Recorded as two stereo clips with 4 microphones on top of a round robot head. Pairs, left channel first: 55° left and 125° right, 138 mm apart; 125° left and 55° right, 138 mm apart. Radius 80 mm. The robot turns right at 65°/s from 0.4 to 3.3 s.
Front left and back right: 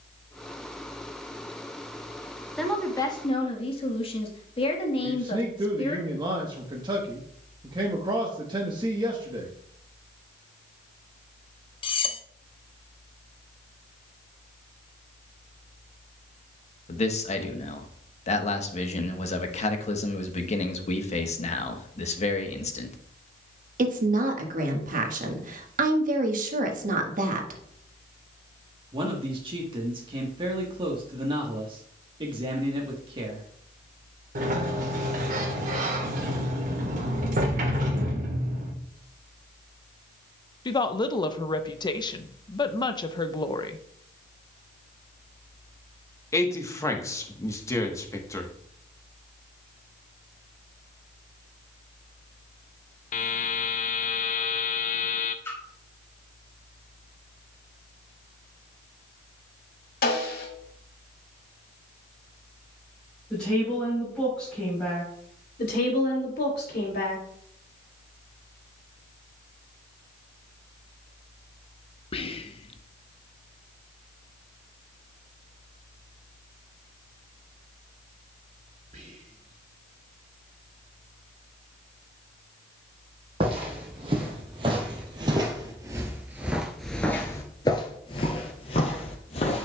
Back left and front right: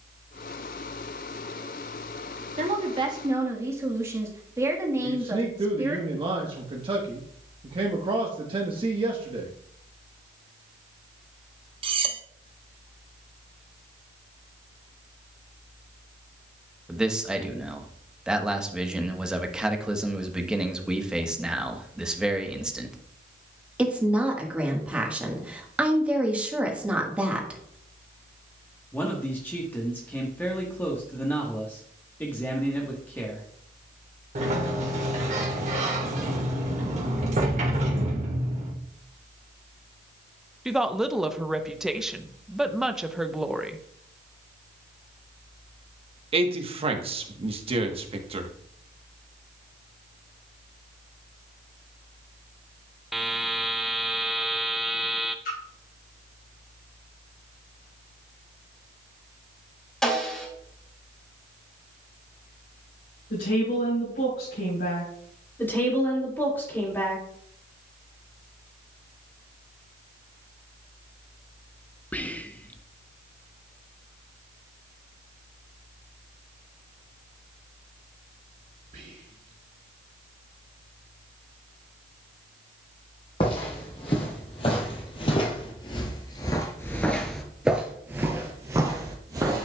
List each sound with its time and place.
2.6 s a woman speaking: 35° right, 1.4 m; by 6.0 s 10° left, 1.4 m
5.0 s a man speaking: 85° right, 1.1 m
11.8 s cutlery clinking: straight ahead, 0.6 m
16.9 s a man speaking: 30° left, 1.1 m
23.8 s a woman speaking: 135° right, 1.4 m
28.9 s a man speaking: 160° right, 1.2 m
34.4 s a sliding door: 95° right, 1.6 m
40.6 s a woman speaking: 30° left, 0.7 m
46.3 s a man speaking: 10° right, 1.2 m
53.1 s a buzzer: 35° left, 0.6 m
55.5 s a splash: 125° left, 4.5 m
60.0 s a snare drum: 40° left, 3 m
63.3 s a woman speaking: 140° left, 4 m
65.6 s a woman speaking: 50° left, 2.5 m
72.1 s whispering: 50° left, 0.7 m
78.9 s whispering: 90° right, 3 m
83.4 s footsteps: straight behind, 2 m; by 89.7 s 10° left, 1.5 m